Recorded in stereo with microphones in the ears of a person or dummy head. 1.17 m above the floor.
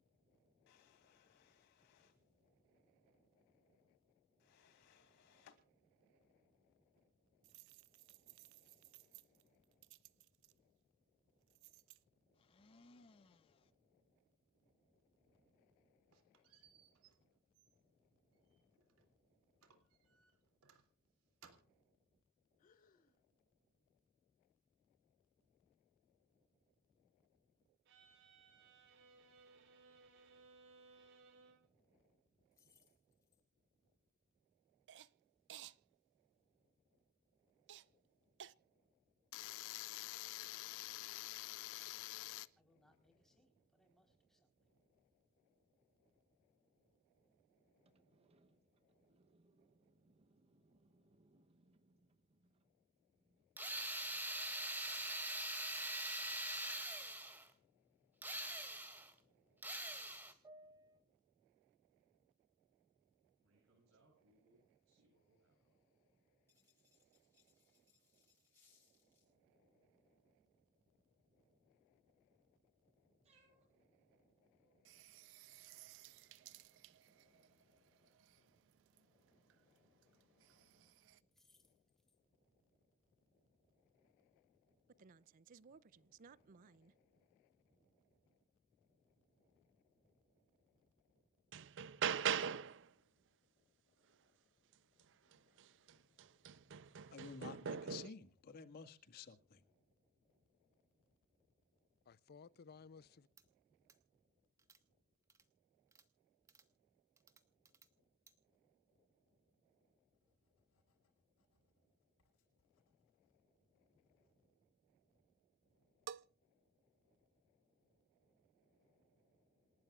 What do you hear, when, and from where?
0.7 s a drawer: 65° left (ahead or behind), 2.5 m
7.4 s keys jangling: 70° right (ahead or behind), 0.7 m
12.3 s a blender: 30° left (ahead or behind), 1.4 m
16.1 s a squeak: 85° right, 3 m
22.6 s breathing: 45° left (ahead or behind), 2 m
27.9 s a violin: 65° right (ahead or behind), 2.0 m
32.5 s keys jangling: 15° left (ahead or behind), 3.5 m
34.9 s a cough: 60° right (ahead or behind), 0.9 m
39.3 s a buzzer: 75° left (ahead or behind), 0.8 m
42.6 s a man speaking: 5° left (ahead or behind), 4 m
47.9 s a sliding door: 30° right (ahead or behind), 1.0 m
53.6 s a drill: 10° right (ahead or behind), 2 m
60.4 s a piano: 20° right (ahead or behind), 3 m
63.4 s a man speaking: 80° right, 8.5 m
66.5 s a dropped coin: 10° left (ahead or behind), 9.5 m
73.2 s a cat meowing: 35° right (ahead or behind), 8 m
74.8 s a running tap: 65° right (ahead or behind), 0.6 m
81.3 s keys jangling: 5° left (ahead or behind), 2.0 m
84.9 s a woman speaking: 45° right (ahead or behind), 0.6 m
91.5 s hammering: 65° right (ahead or behind), 0.7 m
97.1 s a man speaking: 55° left (ahead or behind), 1.8 m
102.0 s a man speaking: 50° left (ahead or behind), 0.6 m
103.4 s cutlery clinking: 15° right (ahead or behind), 1.2 m
110.1 s writing: 85° left, 9 m
116.1 s a bell: 55° right (ahead or behind), 0.5 m